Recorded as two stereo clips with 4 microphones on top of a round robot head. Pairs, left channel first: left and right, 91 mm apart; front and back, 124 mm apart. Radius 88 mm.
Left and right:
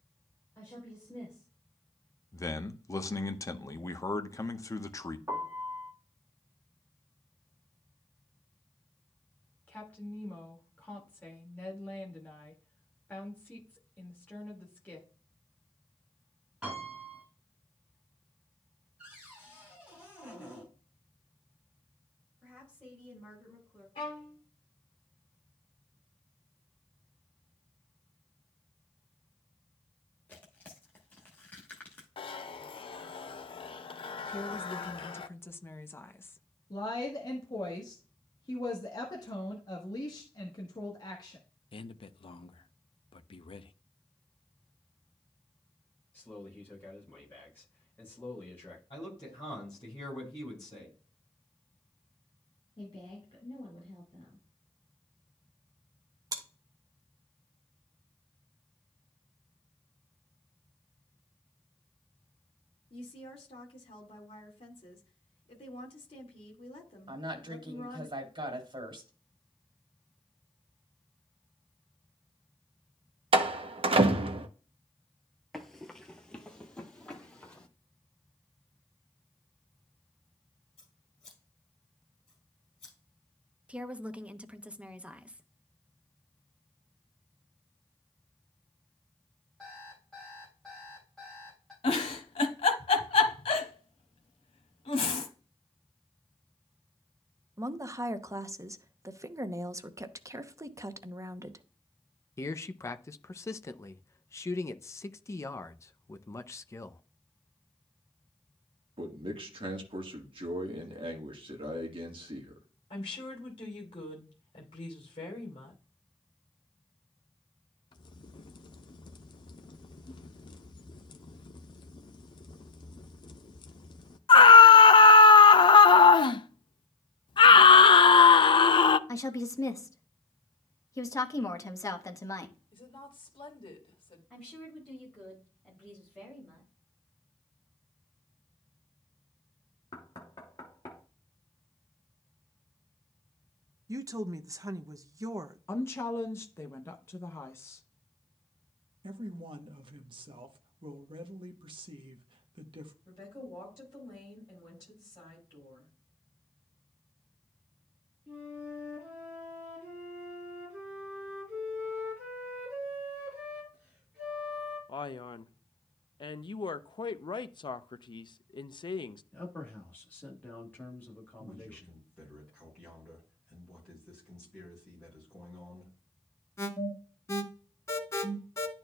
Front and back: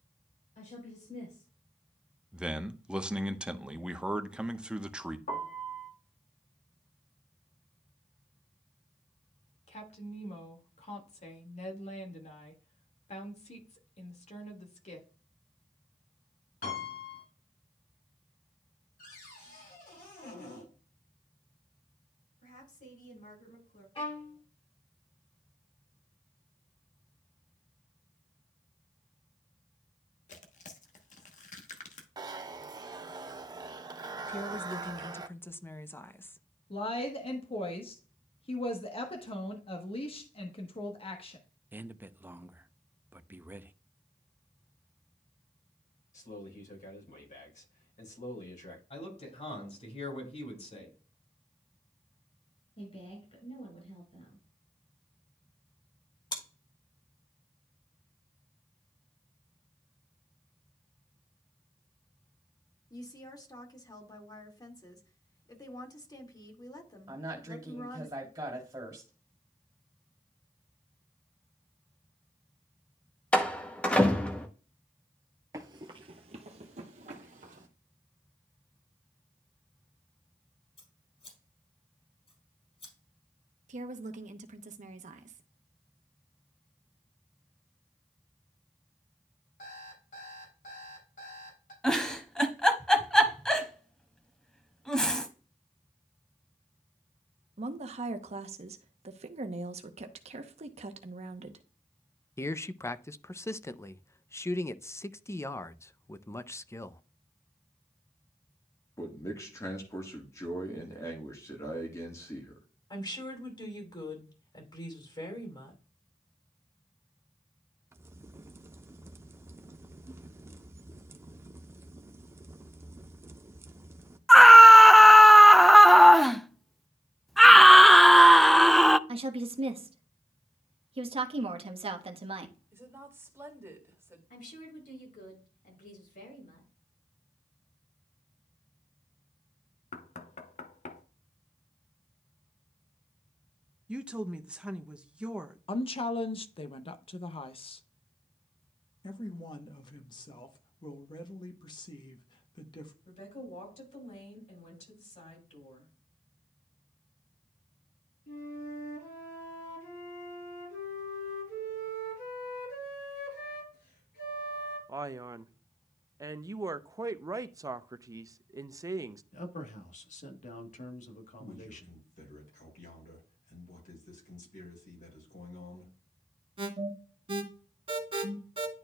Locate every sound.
0.6 s a woman speaking: 15° left, 3 m
2.3 s a man speaking: 100° left, 0.9 m
5.3 s a piano: 20° right, 1.5 m
9.7 s a woman speaking: 15° left, 1.8 m
16.6 s a piano: 5° right, 5.5 m
19.0 s a cupboard door: 5° right, 4.5 m
22.4 s a woman speaking: 5° left, 5 m
23.9 s a violin: 40° left, 2.5 m
30.3 s tearing paper: 15° left, 1.1 m
32.2 s a zipper: 120° left, 0.6 m
34.3 s a woman speaking: 55° left, 0.7 m
36.7 s a woman speaking: 40° left, 1.1 m
41.7 s a man speaking: 105° left, 0.7 m
46.1 s a man speaking: 15° left, 4 m
48.9 s a man speaking: 30° left, 5 m
52.8 s a woman speaking: 35° left, 5 m
56.3 s chewing: 50° right, 1.3 m
62.9 s a woman speaking: 55° left, 2 m
67.1 s a woman speaking: 115° right, 2.5 m
73.3 s a door slam: 85° right, 0.7 m
75.5 s running footsteps: 175° left, 0.8 m; by 77.7 s 165° left, 1.7 m
80.8 s scissors: 40° left, 4 m
83.7 s a woman speaking: 165° right, 0.9 m
89.6 s an alarm clock: 5° left, 3.5 m
91.8 s a giggle: 80° left, 1.0 m
97.6 s a woman speaking: 145° right, 0.8 m
102.4 s a man speaking: 55° left, 0.5 m
109.0 s a man speaking: 70° right, 1.5 m
112.9 s a woman speaking: 50° left, 3 m
117.9 s a crack: 110° left, 0.5 m
124.3 s a scream: 85° left, 0.5 m
129.1 s a woman speaking: 140° left, 1.2 m
132.7 s a woman speaking: 110° left, 2 m
134.3 s a woman speaking: 5° left, 5.5 m
139.9 s knocking: 25° left, 0.8 m
143.9 s a woman speaking: 105° right, 0.6 m
145.7 s a woman speaking: 30° left, 0.6 m
149.0 s a man speaking: 60° right, 0.9 m
153.1 s a woman speaking: 30° left, 5 m
158.3 s a flute: straight ahead, 4 m
164.9 s a man speaking: 115° left, 0.5 m
169.3 s a man speaking: 15° left, 1.3 m
171.4 s a man speaking: 5° left, 4.5 m
176.6 s an alarm: 145° left, 2.5 m